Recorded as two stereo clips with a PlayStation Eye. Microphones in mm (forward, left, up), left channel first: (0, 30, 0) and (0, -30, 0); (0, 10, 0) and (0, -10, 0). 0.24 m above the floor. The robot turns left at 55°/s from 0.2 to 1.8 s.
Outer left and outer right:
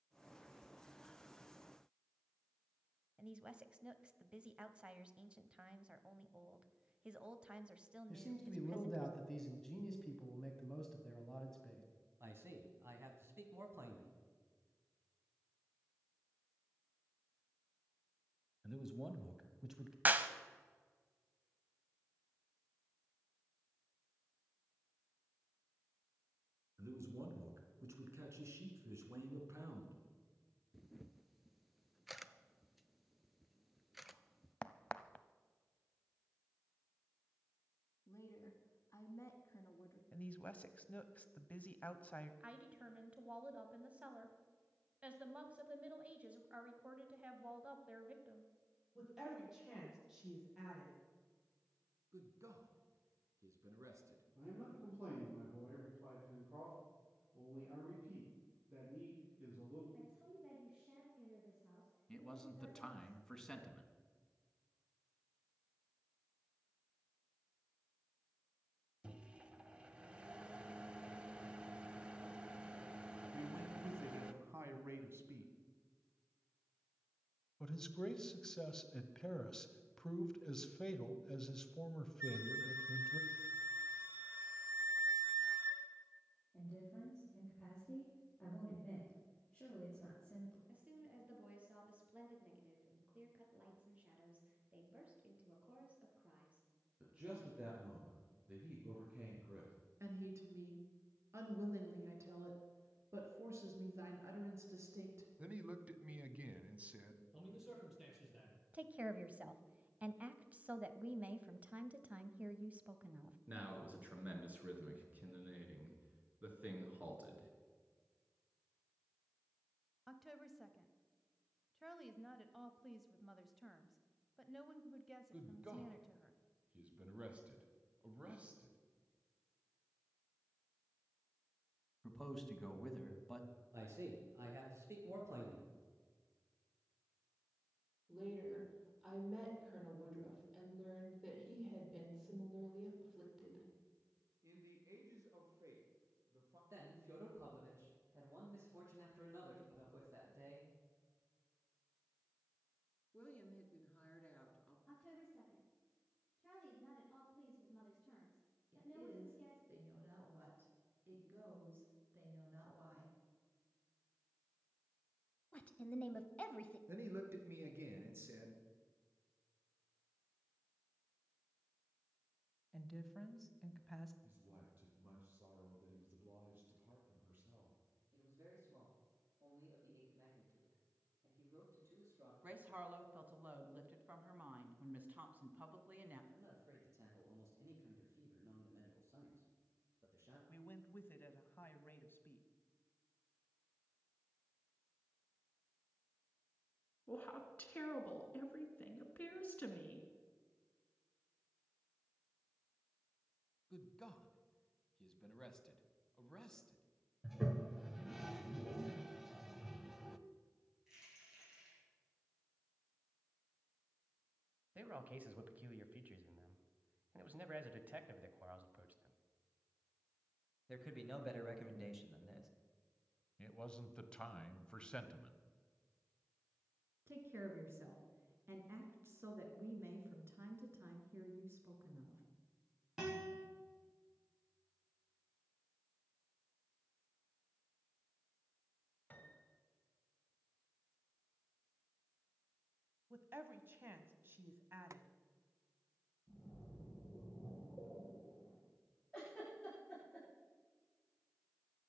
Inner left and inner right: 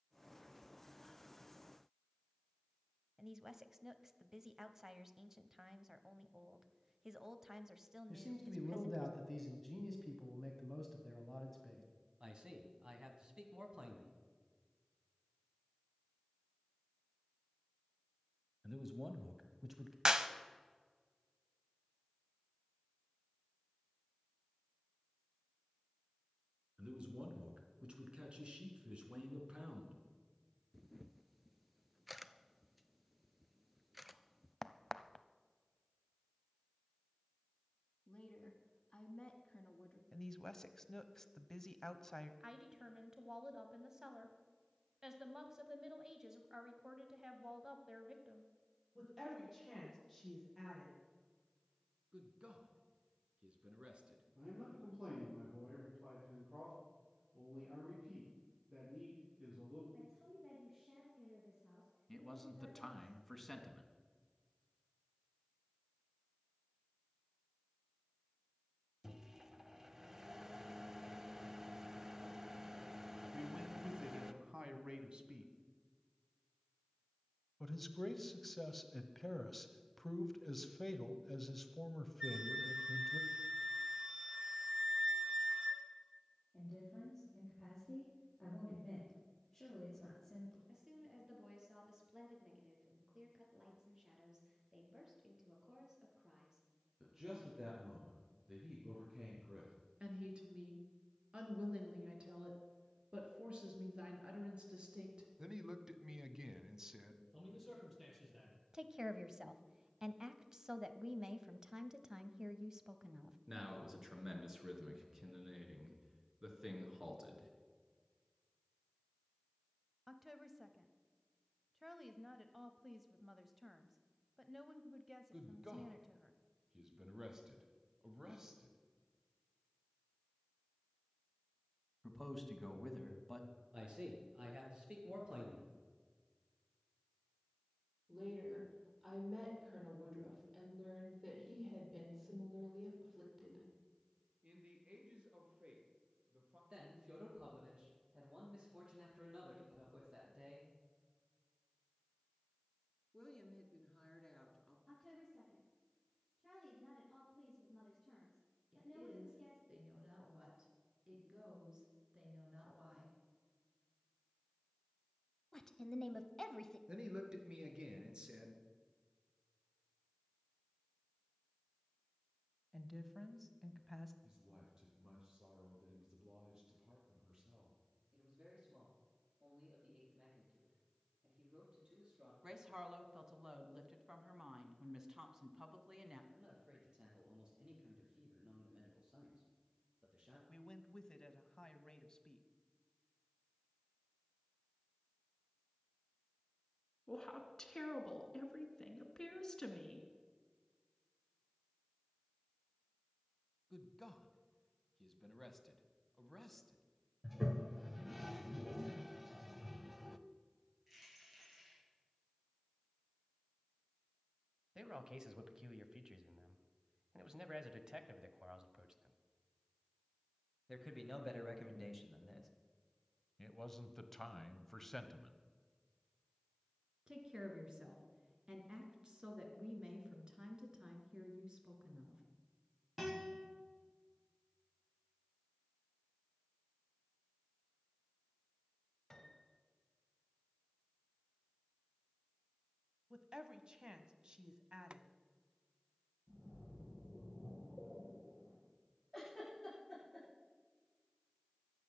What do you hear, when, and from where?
3.2 s a woman speaking: 20° right (ahead or behind), 1.1 m
8.1 s a man speaking: 5° left (ahead or behind), 1.9 m
12.2 s a man speaking: 45° right (ahead or behind), 2.5 m
18.6 s a man speaking: 10° right (ahead or behind), 1.1 m
20.1 s a clap: 30° right (ahead or behind), 0.9 m
26.8 s a man speaking: 60° right (ahead or behind), 3.5 m
30.7 s a camera shutter: centre (ahead or behind), 0.7 m
34.6 s a crack: 25° left (ahead or behind), 0.7 m
38.1 s a woman speaking: 50° left (ahead or behind), 1.7 m
40.1 s a woman speaking: 25° left (ahead or behind), 1.0 m
42.4 s a woman speaking: 25° right (ahead or behind), 1.5 m
49.0 s a woman speaking: 5° right (ahead or behind), 8.5 m
52.1 s a man speaking: 65° right (ahead or behind), 2.5 m
54.4 s a man speaking: 25° right (ahead or behind), 6.5 m
59.9 s a woman speaking: 15° right (ahead or behind), 4 m
62.1 s a man speaking: 10° left (ahead or behind), 2 m
69.0 s a microwave: 20° right (ahead or behind), 1.0 m
73.3 s a man speaking: 50° right (ahead or behind), 2 m
77.6 s a man speaking: 10° left (ahead or behind), 1.3 m
82.2 s a flute: 55° right (ahead or behind), 4.5 m
86.5 s a woman speaking: 10° left (ahead or behind), 6.5 m
90.7 s a woman speaking: 25° right (ahead or behind), 4.5 m
97.0 s a man speaking: 20° right (ahead or behind), 4 m
100.0 s a woman speaking: 60° right (ahead or behind), 4 m
105.4 s a man speaking: 25° right (ahead or behind), 1.4 m
107.3 s a man speaking: 5° right (ahead or behind), 6.5 m
108.7 s a woman speaking: 25° right (ahead or behind), 1.2 m
113.5 s a man speaking: 30° right (ahead or behind), 3.5 m
120.1 s a woman speaking: centre (ahead or behind), 1.0 m
125.3 s a man speaking: 20° right (ahead or behind), 1.7 m
132.0 s a man speaking: 5° left (ahead or behind), 2 m
133.7 s a man speaking: 55° right (ahead or behind), 4.5 m
138.1 s a woman speaking: 10° right (ahead or behind), 7.5 m
144.4 s a man speaking: 70° right (ahead or behind), 4.5 m
146.7 s a man speaking: 55° right (ahead or behind), 8.5 m
153.1 s a woman speaking: 10° left (ahead or behind), 2.5 m
154.9 s a woman speaking: centre (ahead or behind), 7.5 m
158.7 s a woman speaking: 40° right (ahead or behind), 4 m
165.5 s a woman speaking: 25° left (ahead or behind), 1.0 m
166.9 s a man speaking: 45° right (ahead or behind), 3 m
172.7 s a woman speaking: 5° left (ahead or behind), 1.8 m
174.2 s a man speaking: 35° right (ahead or behind), 6.5 m
178.1 s a man speaking: 60° right (ahead or behind), 8 m
182.4 s a woman speaking: 30° right (ahead or behind), 2 m
186.3 s a man speaking: 55° right (ahead or behind), 5.5 m
190.5 s a man speaking: 40° left (ahead or behind), 1.3 m
197.1 s a woman speaking: 30° left (ahead or behind), 2.5 m
203.7 s a man speaking: 10° left (ahead or behind), 1.6 m
207.2 s a toilet flushing: 5° right (ahead or behind), 0.9 m
210.9 s keys jangling: 10° right (ahead or behind), 8 m
214.8 s a man speaking: 30° right (ahead or behind), 1.4 m
220.7 s a man speaking: 5° right (ahead or behind), 1.5 m
223.4 s a man speaking: 20° left (ahead or behind), 1.1 m
227.1 s a woman speaking: 45° right (ahead or behind), 3.5 m
233.0 s a guitar: 10° right (ahead or behind), 9.5 m
239.1 s a piano: 30° left (ahead or behind), 2.5 m
243.1 s a woman speaking: 40° right (ahead or behind), 1.5 m
244.9 s boiling: 65° right (ahead or behind), 0.5 m
246.3 s a splash: centre (ahead or behind), 5.5 m
249.1 s a giggle: 10° left (ahead or behind), 9 m